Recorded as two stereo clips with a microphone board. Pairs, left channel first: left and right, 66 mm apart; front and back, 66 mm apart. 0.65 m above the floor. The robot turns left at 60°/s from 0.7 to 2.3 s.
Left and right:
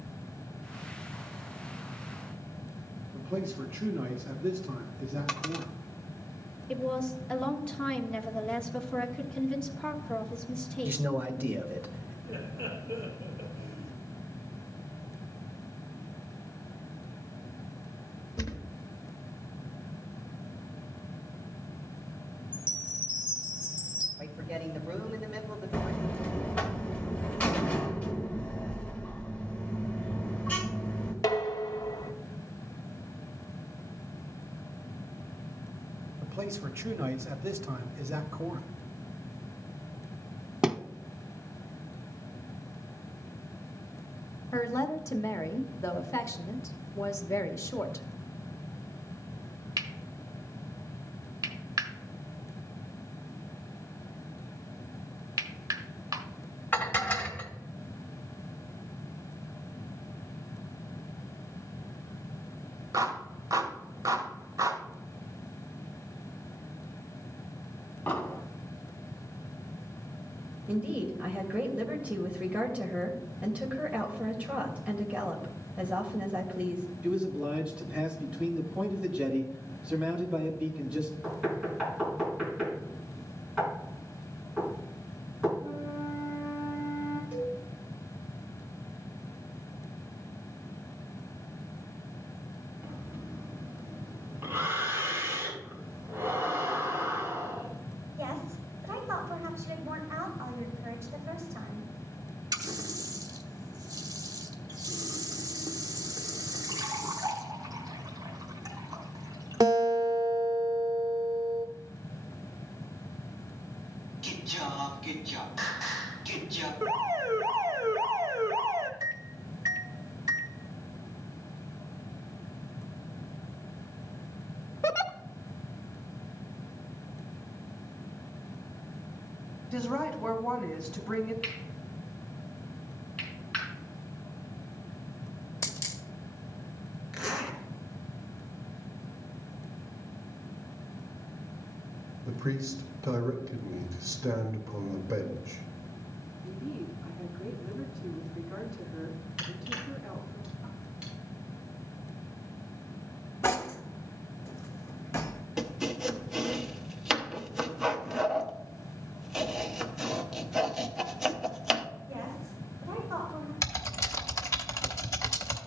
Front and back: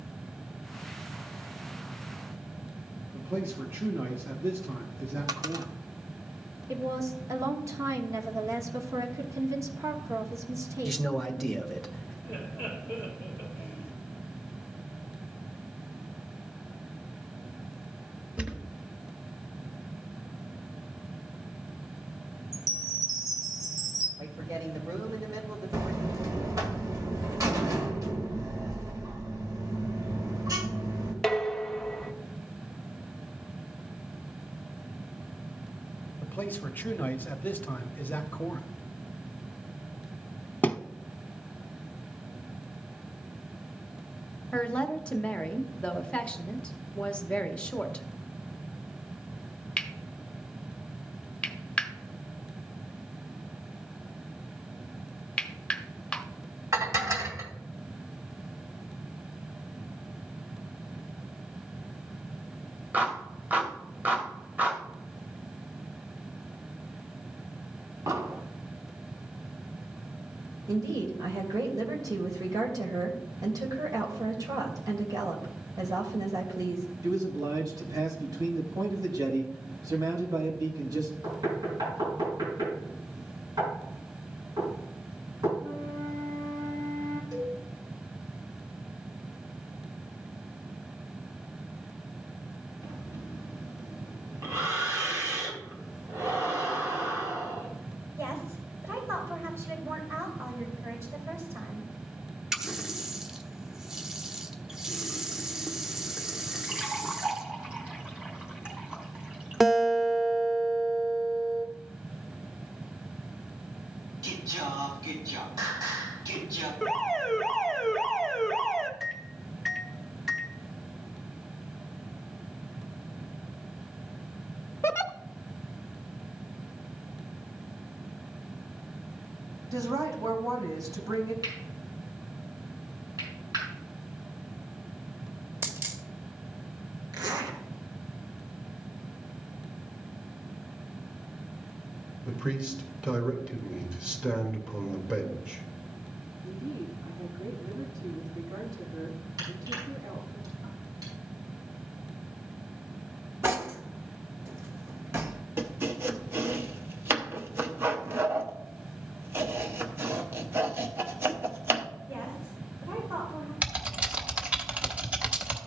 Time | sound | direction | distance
3.1 | a man speaking | 130° right | 1.1 m
5.3 | a dropped coin | 165° left | 0.7 m
6.7 | a woman speaking | 160° left | 1.2 m
10.8 | a man speaking | 90° right | 1.3 m
12.2 | laughter | 120° right | 2.5 m
18.4 | a thud | 115° left | 0.9 m
22.5 | a chime | 165° right | 2.5 m
24.2 | a man speaking | 160° right | 2.5 m
25.7 | a buzzer | 155° left | 1.6 m
31.2 | dishes clattering | 80° left | 0.7 m
36.2 | a man speaking | 55° right | 0.8 m
40.6 | a thud | 25° right | 0.6 m
44.5 | a woman speaking | 70° left | 0.9 m
49.8 | cutlery clinking | 75° right | 1.0 m
56.7 | dishes clattering | 150° left | 1.7 m
62.9 | a clap | 115° right | 2 m
68.1 | an explosion | 150° left | 1.7 m
70.7 | a woman speaking | 160° right | 2.5 m
77.0 | a man speaking | 165° right | 3.5 m
81.2 | knocking | 175° right | 4 m
85.6 | a flute | 140° right | 2 m
87.3 | a cowbell | 155° right | 3.5 m
92.8 | breathing | 145° right | 3 m
98.2 | a woman speaking | 130° right | 4 m
102.5 | a running tap | 95° right | 1.1 m
106.6 | a splash | 105° right | 2.5 m
109.6 | a guitar | 90° right | 0.8 m
114.2 | singing | straight behind | 3 m
116.8 | an alarm | 80° right | 0.8 m
119.0 | a microwave | 90° right | 0.8 m
124.8 | a giggle | 45° left | 0.6 m
129.7 | a woman speaking | 160° left | 3.5 m
131.4 | cutlery clinking | 165° left | 4.5 m
135.6 | a dropped coin | 130° left | 1.4 m
137.1 | a zipper | 175° right | 2.5 m
142.2 | a man speaking | 105° right | 2.5 m
146.4 | a woman speaking | 175° right | 4.5 m
149.4 | crushing | 165° right | 5 m
153.4 | cutlery clinking | 135° left | 0.9 m
155.6 | chopping | 170° right | 0.8 m
162.1 | a woman speaking | 140° right | 3.5 m
163.6 | typing on a keyboard | 115° left | 1.1 m